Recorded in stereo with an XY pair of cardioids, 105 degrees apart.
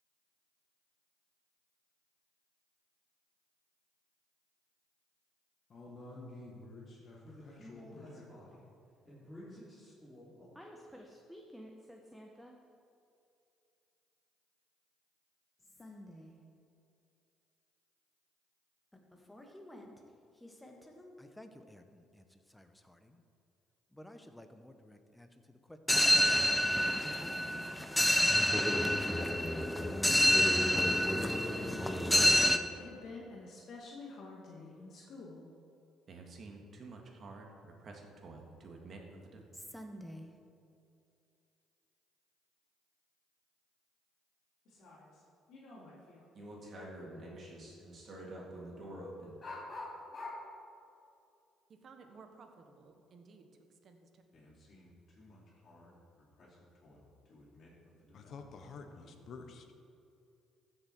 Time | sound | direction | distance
5.7 | a man speaking | 45° left | 1.8 m
7.2 | a man speaking | straight ahead | 3.5 m
10.6 | a woman speaking | straight ahead | 1.0 m
15.6 | a woman speaking | 20° left | 1.3 m
18.9 | a woman speaking | 5° left | 1.8 m
21.2 | a man speaking | 5° left | 0.9 m
25.9 | a bell | 5° left | 0.6 m
32.7 | a woman speaking | 55° left | 1.7 m
36.1 | a man speaking | 45° right | 1.8 m
39.5 | a woman speaking | straight ahead | 1.2 m
44.6 | a woman speaking | 60° left | 3.5 m
46.4 | a man speaking | 45° right | 3.5 m
49.4 | a dog barking | 30° left | 4 m
51.7 | a woman speaking | 50° right | 1.3 m
54.3 | a man speaking | 45° left | 4.5 m
58.1 | a man speaking | 55° left | 1.2 m